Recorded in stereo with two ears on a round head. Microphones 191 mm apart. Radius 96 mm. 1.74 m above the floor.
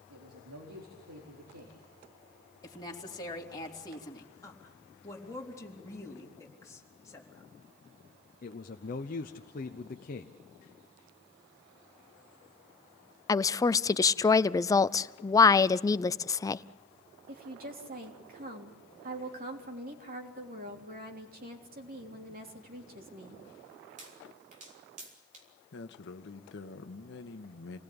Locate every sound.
0.1 s a man speaking: 80° right, 4.5 m
2.6 s a woman speaking: 20° left (ahead or behind), 3 m
4.4 s a woman speaking: 15° left (ahead or behind), 4 m
8.4 s a man speaking: 40° left (ahead or behind), 0.9 m
13.3 s a woman speaking: 15° left (ahead or behind), 0.5 m
17.3 s a woman speaking: 45° right (ahead or behind), 3 m
24.0 s a pop: 35° right (ahead or behind), 3.5 m
25.7 s a man speaking: 60° left (ahead or behind), 1.3 m